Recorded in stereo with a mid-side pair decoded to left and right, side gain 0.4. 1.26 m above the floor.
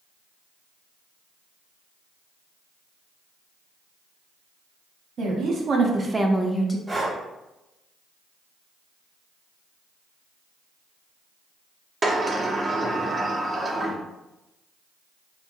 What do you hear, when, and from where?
5.2 s a woman speaking: 70° right, 1.1 m; by 6.8 s 25° left, 0.7 m
6.9 s breathing: 30° right, 1.1 m
12.0 s a sliding door: 40° right, 0.7 m